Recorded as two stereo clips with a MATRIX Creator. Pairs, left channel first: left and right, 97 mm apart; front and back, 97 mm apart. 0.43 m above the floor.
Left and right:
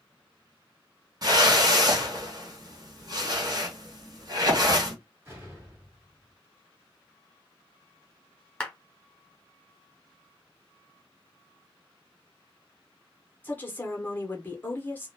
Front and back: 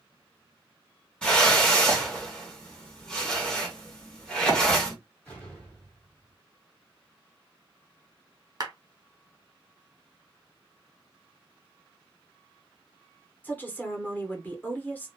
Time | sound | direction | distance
1.2 | a whoosh | 75° right | 0.8 m
5.2 | an explosion | 60° right | 1.5 m
8.6 | a clap | 165° left | 0.8 m
13.4 | a woman speaking | 45° left | 0.8 m